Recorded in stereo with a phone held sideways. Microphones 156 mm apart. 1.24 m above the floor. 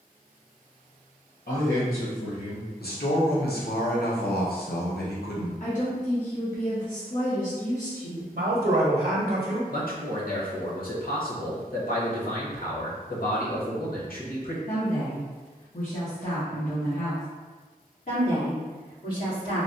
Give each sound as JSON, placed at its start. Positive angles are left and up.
{"t": 1.5, "sound": "a man speaking", "side_deg": 70, "distance_m": 0.9}
{"t": 2.8, "sound": "a man speaking", "side_deg": 85, "distance_m": 0.8}
{"t": 5.6, "sound": "a woman speaking", "side_deg": 55, "distance_m": 1.0}
{"t": 8.3, "sound": "a woman speaking", "side_deg": -75, "distance_m": 0.6}
{"t": 9.7, "sound": "a man speaking", "side_deg": 65, "distance_m": 1.0}
{"t": 14.7, "sound": "a woman speaking", "side_deg": 60, "distance_m": 0.9}
{"t": 18.1, "sound": "a woman speaking", "side_deg": 65, "distance_m": 2.0}